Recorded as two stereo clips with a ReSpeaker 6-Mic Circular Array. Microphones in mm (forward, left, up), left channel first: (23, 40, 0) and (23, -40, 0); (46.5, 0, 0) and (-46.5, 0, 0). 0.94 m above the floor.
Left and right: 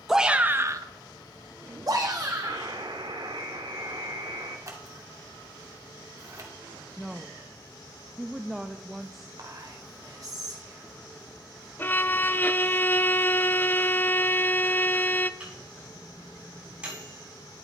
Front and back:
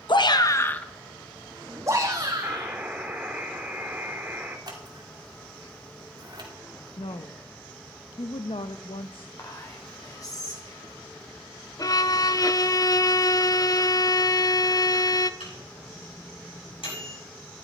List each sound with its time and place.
0.1 s a shout: 5° right, 1.2 m; by 2.8 s 135° right, 3 m
2.4 s a buzzer: 105° right, 1.7 m
4.7 s scissors: 140° right, 2.5 m
7.0 s a woman speaking: 5° right, 0.8 m
9.4 s whispering: 50° right, 3.5 m
11.8 s a violin: 30° left, 0.6 m
15.4 s a microwave: 15° right, 7 m